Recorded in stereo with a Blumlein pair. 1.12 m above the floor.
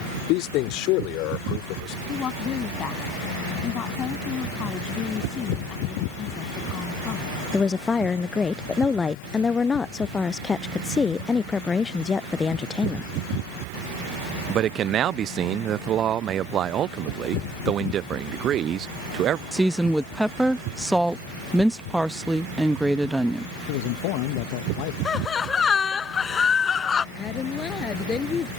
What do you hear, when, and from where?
0.3 s a man speaking: 40° left
2.1 s a woman speaking: 25° left
7.5 s a woman speaking: 15° left
14.5 s a man speaking: 30° right
19.5 s a woman speaking: straight ahead
23.7 s a man speaking: 45° left
25.1 s laughter: 20° left
27.1 s a woman speaking: 20° left